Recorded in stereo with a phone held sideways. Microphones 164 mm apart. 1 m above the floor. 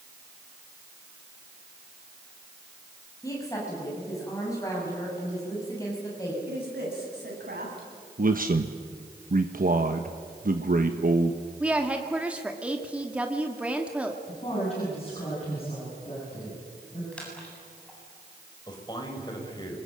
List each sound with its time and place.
3.2 s a woman speaking: 20° left (ahead or behind), 7 m
6.5 s a woman speaking: 85° right, 9 m
8.2 s a man speaking: 55° right (ahead or behind), 1.2 m
11.6 s a woman speaking: 5° right (ahead or behind), 1.9 m
14.3 s a woman speaking: 35° left (ahead or behind), 8.5 m
17.1 s a splash: 5° left (ahead or behind), 8.5 m
18.7 s a man speaking: 25° left (ahead or behind), 5.5 m